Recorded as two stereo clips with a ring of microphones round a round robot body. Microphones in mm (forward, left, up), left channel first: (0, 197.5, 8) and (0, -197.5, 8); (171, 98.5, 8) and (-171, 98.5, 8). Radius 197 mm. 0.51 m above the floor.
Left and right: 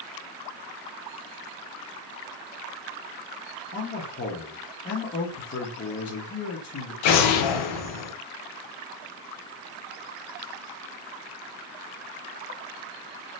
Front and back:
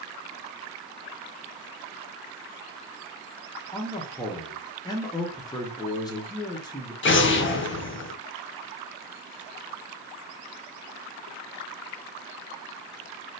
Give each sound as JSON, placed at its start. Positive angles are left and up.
{"t": 3.7, "sound": "a man speaking", "azimuth_deg": 70, "distance_m": 0.8}
{"t": 7.0, "sound": "an explosion", "azimuth_deg": 60, "distance_m": 0.6}